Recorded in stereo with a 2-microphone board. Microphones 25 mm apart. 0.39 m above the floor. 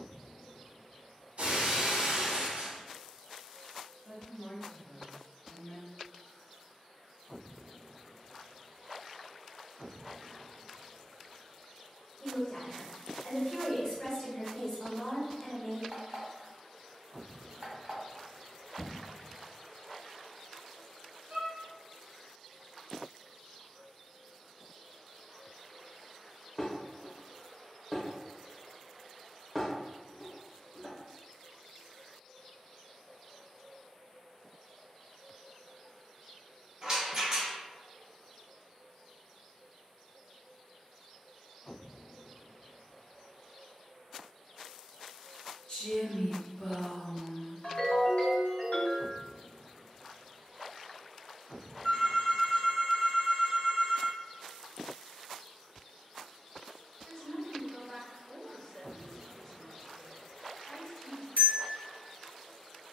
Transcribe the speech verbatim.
He looked at her, and the fury expressed in her face alarm and amazement. Jimmy Bone. There's nothing to go back for, so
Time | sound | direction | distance
1.4 | breaking glass | 80° right | 0.7 m
4.0 | a woman speaking | 25° left (ahead or behind) | 1.4 m
12.2 | a woman speaking | 25° left (ahead or behind) | 1.2 m
15.9 | an alarm clock | 35° right (ahead or behind) | 1.4 m
18.8 | an explosion | 80° left | 0.8 m
21.3 | a violin | 55° right (ahead or behind) | 0.9 m
26.6 | dishes clattering | centre (ahead or behind) | 0.7 m
36.8 | a rattle | 30° right (ahead or behind) | 1.7 m
45.7 | a woman speaking | 35° left (ahead or behind) | 0.9 m
47.6 | a ringtone | 60° left (ahead or behind) | 1.2 m
51.8 | a phone ringing | 15° left (ahead or behind) | 0.8 m
57.0 | a woman speaking | 20° left (ahead or behind) | 1.4 m
61.4 | a bell | 60° left (ahead or behind) | 1.1 m